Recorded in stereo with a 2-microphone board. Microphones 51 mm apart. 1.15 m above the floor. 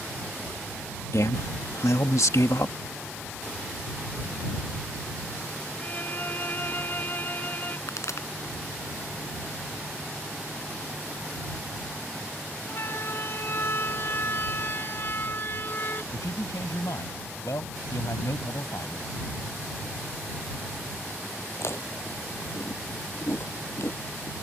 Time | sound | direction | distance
1.1 | a man speaking | 80° left | ?
5.8 | a violin | 40° left (ahead or behind) | ?
7.9 | a pop | 70° left (ahead or behind) | ?
12.7 | a siren | 45° left (ahead or behind) | ?
16.1 | a man speaking | 85° left | ?
21.6 | chewing | 55° left (ahead or behind) | ?